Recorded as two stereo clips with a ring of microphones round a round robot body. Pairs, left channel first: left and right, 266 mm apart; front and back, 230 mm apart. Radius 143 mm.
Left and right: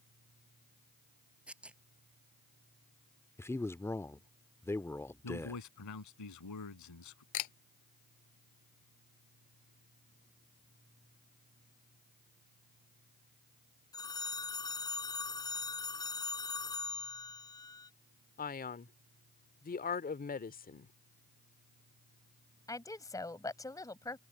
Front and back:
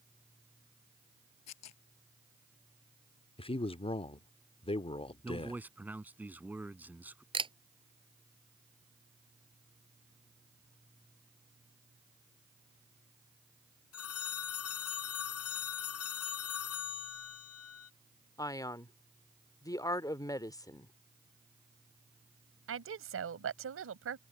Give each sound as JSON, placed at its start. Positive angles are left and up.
{"t": 1.5, "sound": "tearing paper", "azimuth_deg": -5}
{"t": 3.4, "sound": "a man speaking", "azimuth_deg": 20}
{"t": 5.2, "sound": "a man speaking", "azimuth_deg": 100}
{"t": 7.3, "sound": "a camera shutter", "azimuth_deg": 110}
{"t": 13.9, "sound": "a phone ringing", "azimuth_deg": 15}
{"t": 18.4, "sound": "a man speaking", "azimuth_deg": 65}
{"t": 22.7, "sound": "a woman speaking", "azimuth_deg": 165}